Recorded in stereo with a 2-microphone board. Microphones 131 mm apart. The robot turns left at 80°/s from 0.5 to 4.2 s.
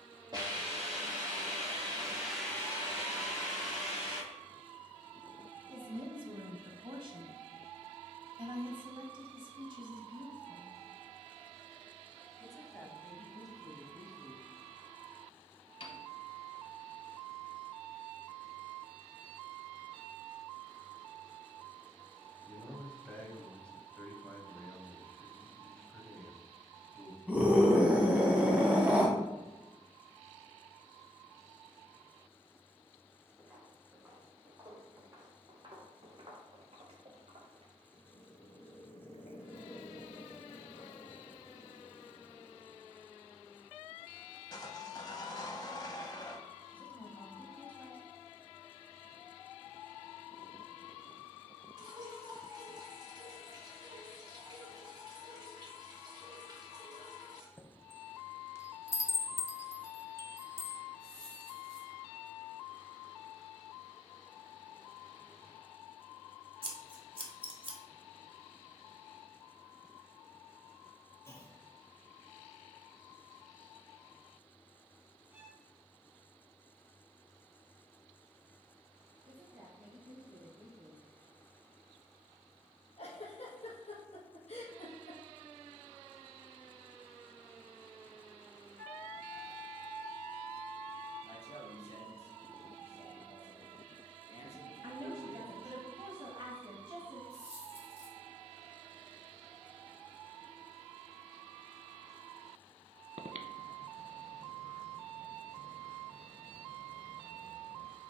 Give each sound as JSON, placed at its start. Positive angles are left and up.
{"t": 0.3, "sound": "a hiss", "azimuth_deg": -30, "distance_m": 3.0}
{"t": 5.7, "sound": "a woman speaking", "side_deg": -40, "distance_m": 1.1}
{"t": 12.4, "sound": "a woman speaking", "side_deg": 5, "distance_m": 1.3}
{"t": 15.8, "sound": "a piano", "side_deg": 45, "distance_m": 0.9}
{"t": 22.5, "sound": "a man speaking", "side_deg": 10, "distance_m": 1.5}
{"t": 27.3, "sound": "a scream", "side_deg": -10, "distance_m": 2.0}
{"t": 33.4, "sound": "footsteps", "side_deg": -5, "distance_m": 3.0}
{"t": 37.9, "sound": "boiling", "side_deg": 60, "distance_m": 1.4}
{"t": 44.5, "sound": "sawing", "side_deg": 35, "distance_m": 0.9}
{"t": 46.7, "sound": "a woman speaking", "side_deg": 10, "distance_m": 1.2}
{"t": 51.8, "sound": "dripping", "side_deg": -35, "distance_m": 1.7}
{"t": 57.6, "sound": "a chime", "side_deg": 20, "distance_m": 0.6}
{"t": 61.0, "sound": "a dropped coin", "side_deg": 10, "distance_m": 2.5}
{"t": 66.6, "sound": "scissors", "side_deg": -45, "distance_m": 1.3}
{"t": 71.2, "sound": "a clunk", "side_deg": 20, "distance_m": 1.6}
{"t": 75.3, "sound": "a violin", "side_deg": -15, "distance_m": 1.5}
{"t": 79.2, "sound": "a woman speaking", "side_deg": -10, "distance_m": 2.5}
{"t": 83.0, "sound": "a giggle", "side_deg": 50, "distance_m": 2.5}
{"t": 88.8, "sound": "a flute", "side_deg": 15, "distance_m": 0.9}
{"t": 91.2, "sound": "a man speaking", "side_deg": 50, "distance_m": 2.0}
{"t": 94.8, "sound": "a woman speaking", "side_deg": -35, "distance_m": 1.4}
{"t": 97.3, "sound": "a dropped coin", "side_deg": -50, "distance_m": 3.0}
{"t": 103.2, "sound": "breathing", "side_deg": -65, "distance_m": 0.6}